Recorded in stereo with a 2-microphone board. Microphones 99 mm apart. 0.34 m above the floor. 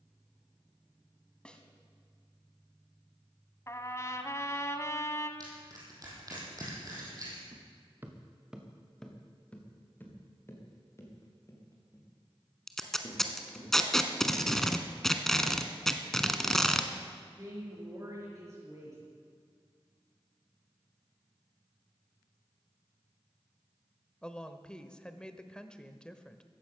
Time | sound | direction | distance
1.4 | a snare drum | 10° left (ahead or behind) | 1.3 m
3.7 | a trumpet | 30° left (ahead or behind) | 1.0 m
5.4 | crushing | 40° right (ahead or behind) | 4.5 m
7.5 | footsteps | 40° right (ahead or behind) | 1.9 m
12.7 | tape being pulled | 5° left (ahead or behind) | 1.0 m
17.3 | a woman speaking | 30° right (ahead or behind) | 6 m
24.2 | a woman speaking | 10° left (ahead or behind) | 0.9 m